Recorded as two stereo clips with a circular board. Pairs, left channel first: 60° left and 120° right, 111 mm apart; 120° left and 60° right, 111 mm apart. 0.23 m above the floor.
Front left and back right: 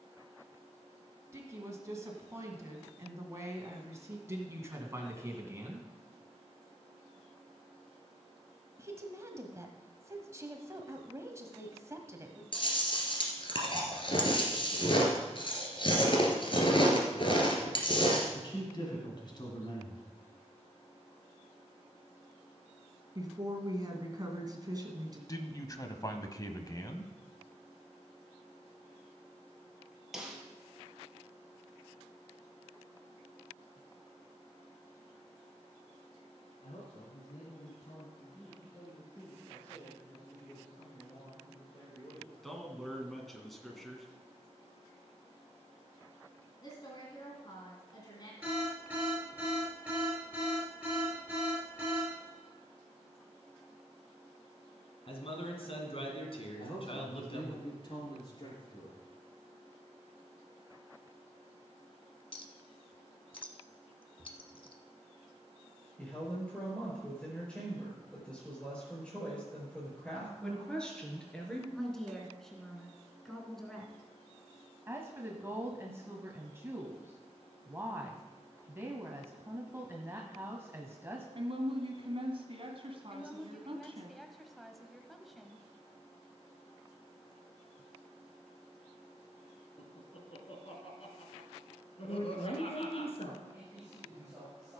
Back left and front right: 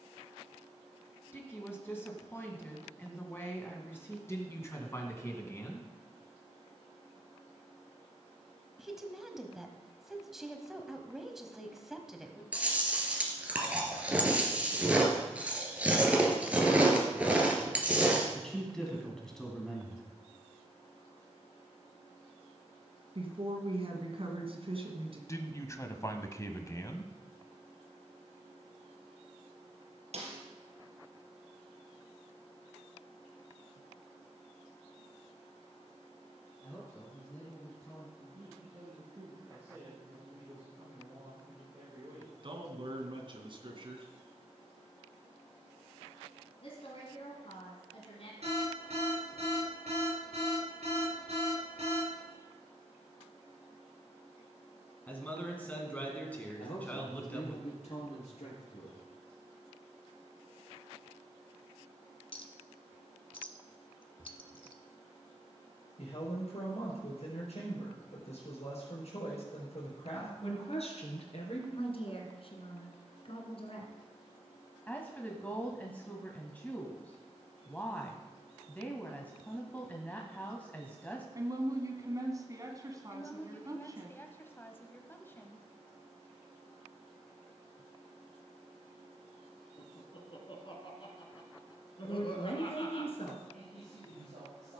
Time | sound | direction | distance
1.3 | a woman speaking | 175° right | 2.5 m
4.3 | a man speaking | straight behind | 2 m
8.8 | a woman speaking | 145° right | 1.4 m
12.5 | chewing | 20° left | 2 m
18.4 | a man speaking | 35° left | 2 m
23.1 | a woman speaking | 70° right | 2 m
25.3 | a man speaking | 80° left | 1.1 m
30.1 | a snare drum | 30° right | 3 m
36.6 | a man speaking | 45° left | 3 m
38.2 | a man speaking | 5° left | 7 m
42.4 | a man speaking | 30° right | 2 m
46.6 | a woman speaking | 105° left | 2 m
48.4 | an alarm | 40° right | 6 m
55.1 | a man speaking | 45° left | 2.5 m
56.6 | a man speaking | 105° left | 5.5 m
62.3 | a clink | 90° left | 1.0 m
66.0 | a man speaking | 140° left | 4.5 m
70.4 | a woman speaking | 145° left | 4 m
71.7 | a woman speaking | 145° left | 2 m
74.9 | a woman speaking | 175° right | 1.2 m
81.3 | a woman speaking | 110° right | 1.9 m
83.1 | a woman speaking | 150° left | 1.2 m
89.8 | laughter | 85° left | 2.5 m
92.1 | a woman speaking | 90° left | 3 m
93.5 | a man speaking | 45° right | 6 m